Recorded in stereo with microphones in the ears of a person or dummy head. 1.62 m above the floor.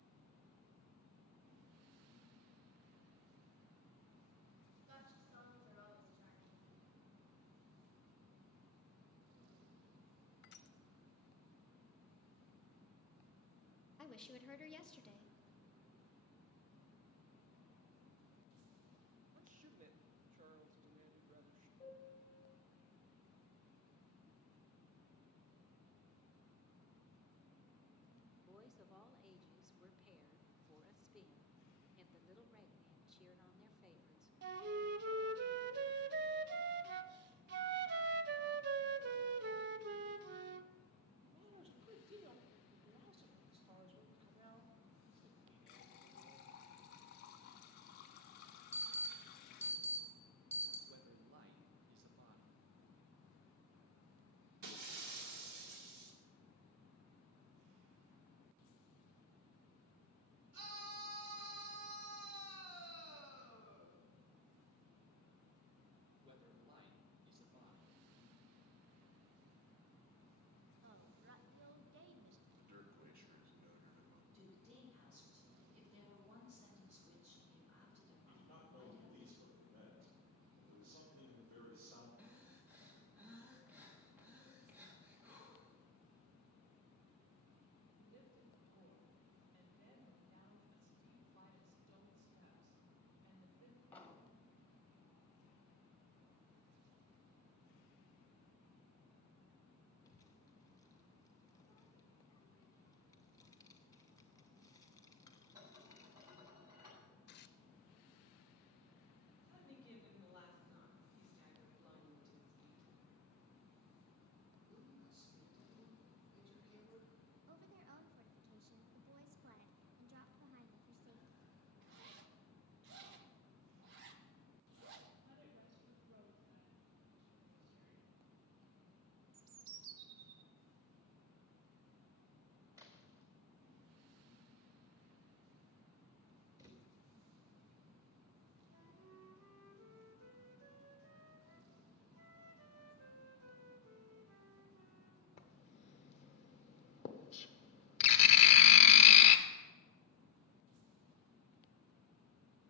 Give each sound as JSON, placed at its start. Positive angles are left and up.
{"t": 4.9, "sound": "a woman speaking", "side_deg": -45, "distance_m": 5.5}
{"t": 10.4, "sound": "crushing", "side_deg": 60, "distance_m": 0.7}
{"t": 14.0, "sound": "a woman speaking", "side_deg": 0, "distance_m": 1.1}
{"t": 19.3, "sound": "a woman speaking", "side_deg": -45, "distance_m": 1.0}
{"t": 21.8, "sound": "a piano", "side_deg": 10, "distance_m": 5.5}
{"t": 28.4, "sound": "a woman speaking", "side_deg": 0, "distance_m": 0.8}
{"t": 34.4, "sound": "a flute", "side_deg": -60, "distance_m": 0.5}
{"t": 41.2, "sound": "a man speaking", "side_deg": -35, "distance_m": 1.8}
{"t": 45.7, "sound": "a running tap", "side_deg": 50, "distance_m": 1.4}
{"t": 48.7, "sound": "an alarm", "side_deg": 10, "distance_m": 2.5}
{"t": 50.9, "sound": "a man speaking", "side_deg": -70, "distance_m": 0.9}
{"t": 54.6, "sound": "breaking glass", "side_deg": -60, "distance_m": 2.0}
{"t": 60.5, "sound": "a scream", "side_deg": -70, "distance_m": 3.5}
{"t": 66.2, "sound": "a man speaking", "side_deg": -30, "distance_m": 2.5}
{"t": 70.8, "sound": "a woman speaking", "side_deg": -65, "distance_m": 1.0}
{"t": 72.6, "sound": "a man speaking", "side_deg": -50, "distance_m": 1.6}
{"t": 74.3, "sound": "a woman speaking", "side_deg": -35, "distance_m": 6.5}
{"t": 78.3, "sound": "a man speaking", "side_deg": -65, "distance_m": 4.0}
{"t": 82.2, "sound": "breathing", "side_deg": -10, "distance_m": 2.5}
{"t": 88.0, "sound": "a woman speaking", "side_deg": -70, "distance_m": 5.0}
{"t": 93.9, "sound": "an explosion", "side_deg": 5, "distance_m": 1.1}
{"t": 100.0, "sound": "a child speaking", "side_deg": 20, "distance_m": 1.0}
{"t": 105.5, "sound": "dishes clattering", "side_deg": -20, "distance_m": 7.5}
{"t": 107.3, "sound": "tearing paper", "side_deg": 60, "distance_m": 0.6}
{"t": 109.5, "sound": "a woman speaking", "side_deg": -25, "distance_m": 5.5}
{"t": 114.6, "sound": "a man speaking", "side_deg": -30, "distance_m": 6.0}
{"t": 117.5, "sound": "a woman speaking", "side_deg": -50, "distance_m": 0.6}
{"t": 121.8, "sound": "a zipper", "side_deg": -65, "distance_m": 0.8}
{"t": 125.2, "sound": "a woman speaking", "side_deg": -60, "distance_m": 1.9}
{"t": 129.3, "sound": "a bird", "side_deg": -55, "distance_m": 0.6}
{"t": 132.8, "sound": "a splash", "side_deg": -20, "distance_m": 2.0}
{"t": 136.6, "sound": "a thud", "side_deg": -25, "distance_m": 2.0}
{"t": 138.7, "sound": "a flute", "side_deg": -90, "distance_m": 1.2}
{"t": 145.4, "sound": "writing", "side_deg": 35, "distance_m": 1.0}